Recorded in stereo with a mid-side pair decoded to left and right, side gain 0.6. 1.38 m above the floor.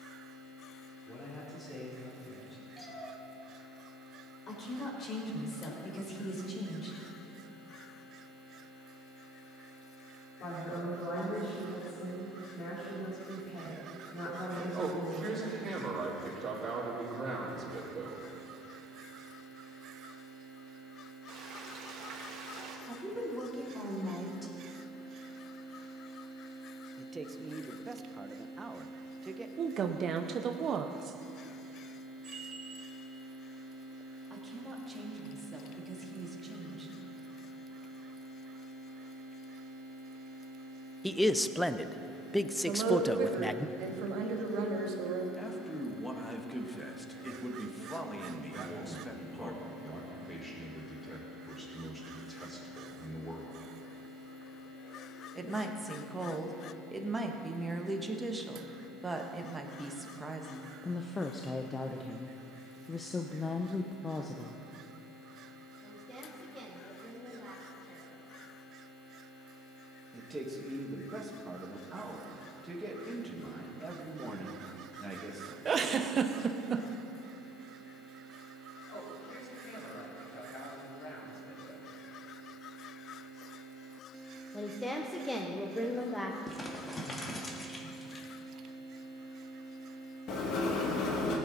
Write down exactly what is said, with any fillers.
What I have to say is not yours. I cannot change myself because he is changed. By her own blindness, she must sin. Now she must repent, not by my own. Oh, here's a hammer I picked up out of the ground a bit ago. Have you been working all night? It takes me the best part of an hour to get... And go down to the woods. I cannot change myself because he is changed. He is splendid. Big six footer with Maggie. From under the runners or... After what I've confessed, it would be folly in me to expect pardon. The occupation of the detective was the most detestable in the world. It might seem cold. It might be merely judicial, but it might be surprising. From the first, I had doubted him. He was so blandly plausible. It takes me the best part of an hour to get into mine every morning, and I guess... Oh, here's a camera I picked up out of the ground. When he stamps again, we'll bring them back.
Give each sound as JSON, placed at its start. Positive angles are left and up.
{"t": 1.1, "sound": "a man speaking", "azimuth_deg": 15, "distance_m": 3.5}
{"t": 2.8, "sound": "a cat meowing", "azimuth_deg": 10, "distance_m": 3.0}
{"t": 4.5, "sound": "a woman speaking", "azimuth_deg": 45, "distance_m": 5.0}
{"t": 10.4, "sound": "a woman speaking", "azimuth_deg": 55, "distance_m": 4.5}
{"t": 14.7, "sound": "a man speaking", "azimuth_deg": -30, "distance_m": 4.0}
{"t": 21.3, "sound": "frying", "azimuth_deg": -55, "distance_m": 1.9}
{"t": 22.9, "sound": "a woman speaking", "azimuth_deg": 10, "distance_m": 3.5}
{"t": 27.0, "sound": "a man speaking", "azimuth_deg": -20, "distance_m": 0.9}
{"t": 29.6, "sound": "a woman speaking", "azimuth_deg": -45, "distance_m": 0.7}
{"t": 32.2, "sound": "a bell", "azimuth_deg": -50, "distance_m": 4.0}
{"t": 34.3, "sound": "a woman speaking", "azimuth_deg": -15, "distance_m": 2.5}
{"t": 41.0, "sound": "a man speaking", "azimuth_deg": 5, "distance_m": 0.6}
{"t": 42.7, "sound": "a woman speaking", "azimuth_deg": -65, "distance_m": 1.8}
{"t": 45.4, "sound": "a man speaking", "azimuth_deg": 10, "distance_m": 1.6}
{"t": 48.5, "sound": "a man speaking", "azimuth_deg": 10, "distance_m": 5.0}
{"t": 55.4, "sound": "a woman speaking", "azimuth_deg": -10, "distance_m": 1.5}
{"t": 60.8, "sound": "a woman speaking", "azimuth_deg": 25, "distance_m": 0.8}
{"t": 65.8, "sound": "a woman speaking", "azimuth_deg": -5, "distance_m": 2.5}
{"t": 70.1, "sound": "a man speaking", "azimuth_deg": -5, "distance_m": 1.9}
{"t": 75.7, "sound": "a giggle", "azimuth_deg": -35, "distance_m": 0.9}
{"t": 78.9, "sound": "a man speaking", "azimuth_deg": 70, "distance_m": 4.5}
{"t": 84.5, "sound": "a woman speaking", "azimuth_deg": 10, "distance_m": 1.0}
{"t": 86.5, "sound": "crumpling", "azimuth_deg": 25, "distance_m": 2.0}
{"t": 90.3, "sound": "writing", "azimuth_deg": 60, "distance_m": 2.0}